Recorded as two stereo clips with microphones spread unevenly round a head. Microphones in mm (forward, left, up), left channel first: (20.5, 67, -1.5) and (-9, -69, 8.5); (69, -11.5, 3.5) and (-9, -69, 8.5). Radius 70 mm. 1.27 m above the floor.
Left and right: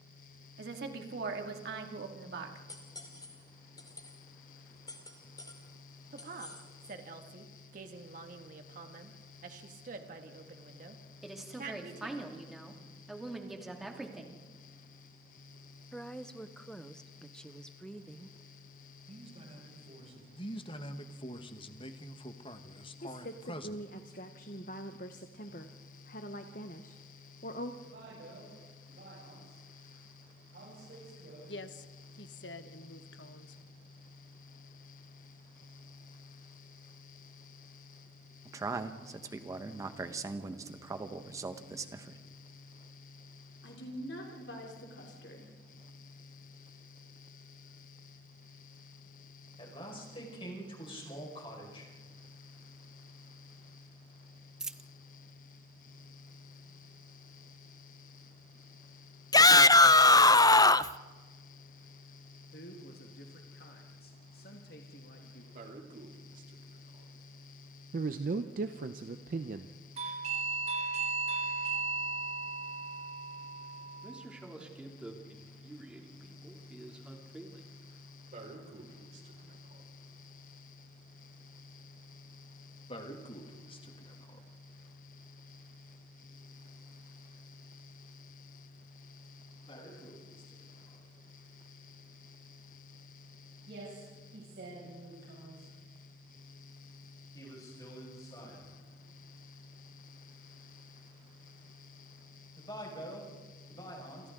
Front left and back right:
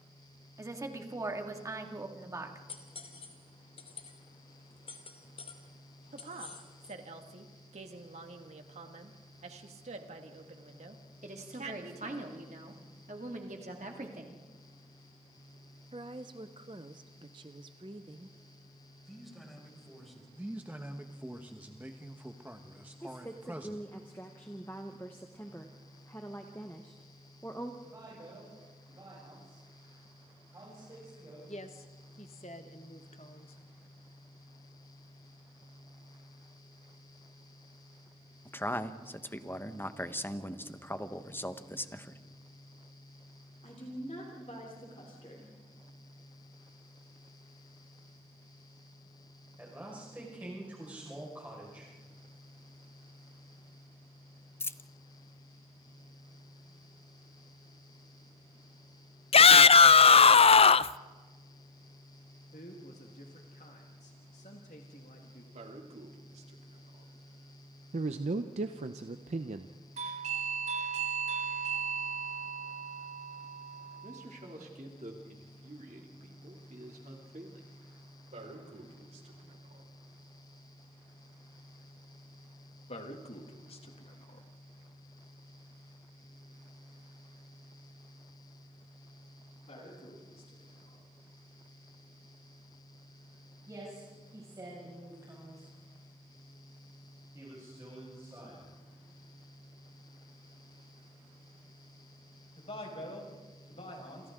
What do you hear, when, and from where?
0.6 s a woman speaking: 85° right, 2.5 m
2.7 s cutlery clinking: 10° left, 2.5 m
6.1 s a woman speaking: 140° right, 2 m
11.2 s a woman speaking: 170° left, 2.5 m
15.9 s a woman speaking: 160° left, 0.9 m
19.0 s a man speaking: 55° right, 6.5 m
20.4 s a man speaking: 135° left, 1.2 m
23.0 s a woman speaking: 110° left, 1.0 m
27.8 s a man speaking: 85° right, 8.5 m
31.5 s a woman speaking: 85° left, 1.2 m
38.5 s a man speaking: 30° right, 1.3 m
43.6 s a woman speaking: 90° left, 3 m
49.6 s a man speaking: 135° left, 5 m
54.6 s a dropped coin: 25° right, 0.7 m
59.3 s a shout: 10° left, 0.6 m
62.5 s a man speaking: 60° left, 1.7 m
65.5 s a man speaking: 140° right, 3 m
67.9 s a man speaking: 140° right, 0.7 m
70.0 s a doorbell: 150° right, 1.9 m
74.0 s a man speaking: 175° left, 3 m
78.3 s a man speaking: 145° right, 5 m
82.9 s a man speaking: 25° left, 2.5 m
89.7 s a man speaking: 25° left, 10 m
93.7 s a woman speaking: 90° right, 6.5 m
97.3 s a man speaking: 145° left, 9 m
102.6 s a man speaking: 15° left, 5.5 m